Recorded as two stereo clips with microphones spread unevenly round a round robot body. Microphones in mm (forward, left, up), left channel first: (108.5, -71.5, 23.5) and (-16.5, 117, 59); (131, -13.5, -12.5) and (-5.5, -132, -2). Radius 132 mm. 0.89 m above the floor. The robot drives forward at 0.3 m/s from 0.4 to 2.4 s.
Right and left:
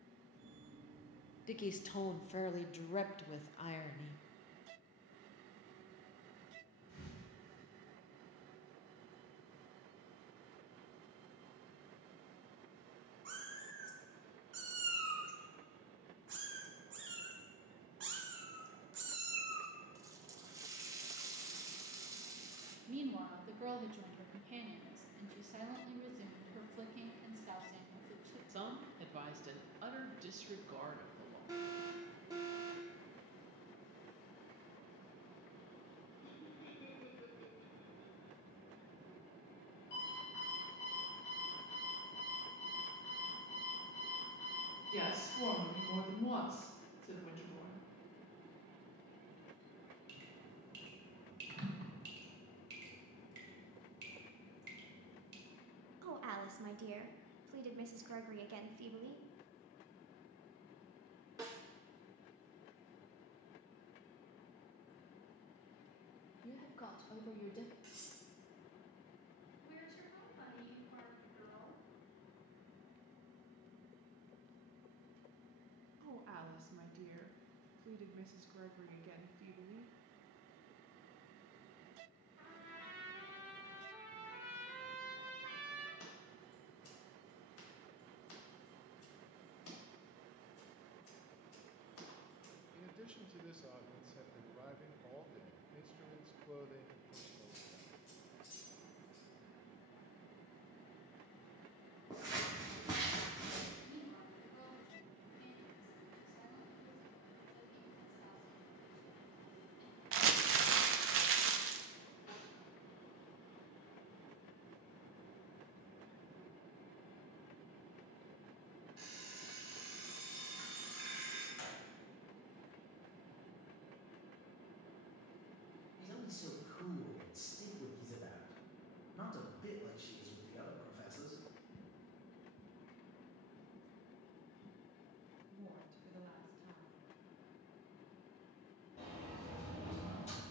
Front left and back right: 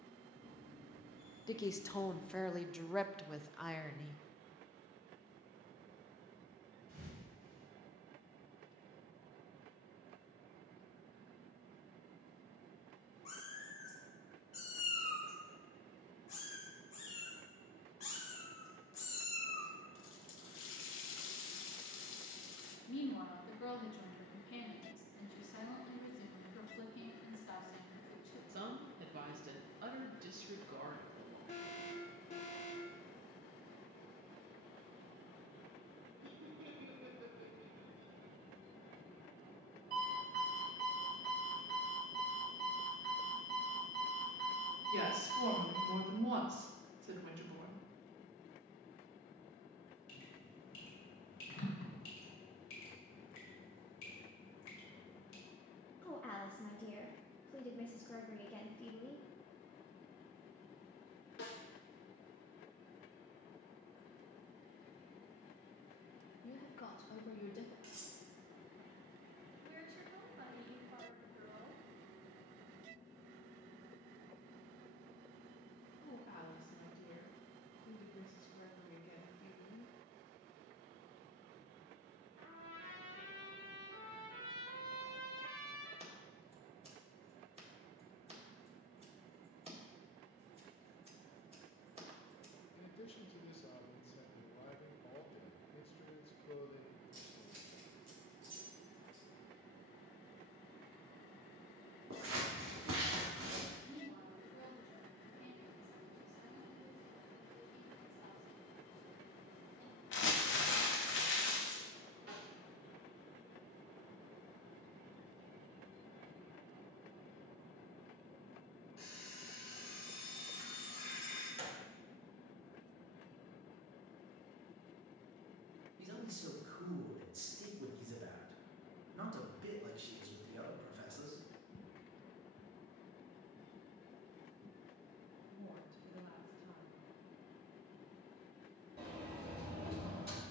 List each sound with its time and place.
1.5 s a woman speaking: 20° right, 0.7 m; by 4.2 s 40° right, 0.5 m
6.9 s a thud: 105° right, 2 m
13.2 s a cat meowing: 100° left, 0.9 m
19.9 s a running tap: 45° left, 0.7 m
22.9 s a woman speaking: 60° left, 1.0 m
28.5 s a woman speaking: 175° right, 0.7 m
31.5 s an alarm: 45° left, 1.3 m
36.2 s laughter: 130° right, 1.5 m
39.9 s an alarm clock: 105° right, 3 m
44.9 s a woman speaking: 120° right, 1.7 m
50.1 s dripping: 80° left, 1.8 m
56.0 s a woman speaking: 125° left, 0.8 m
61.4 s a snare drum: 45° left, 1.7 m
66.4 s a woman speaking: 10° left, 0.8 m
67.8 s cutlery clinking: 160° right, 1.2 m
69.6 s a woman speaking: 105° right, 1.9 m
76.0 s a woman speaking: 95° left, 0.6 m
82.4 s a trumpet: 165° right, 1.7 m
86.0 s scissors: 80° right, 2 m
92.7 s a man speaking: 25° left, 0.8 m
97.1 s keys jangling: 125° right, 3.5 m
102.1 s scissors: 160° right, 1.7 m
103.8 s a woman speaking: 155° left, 2 m
110.1 s crumpling: 90° left, 0.6 m
112.3 s a snare drum: 115° right, 3 m
119.0 s an alarm clock: 115° left, 1.8 m
121.6 s a gunshot: 80° right, 1.2 m
126.0 s a man speaking: 130° right, 1.6 m
131.7 s footsteps: 20° left, 0.9 m; by 134.8 s 165° left, 3 m
135.5 s a woman speaking: 175° right, 1.3 m
139.0 s a sliding door: 110° right, 2 m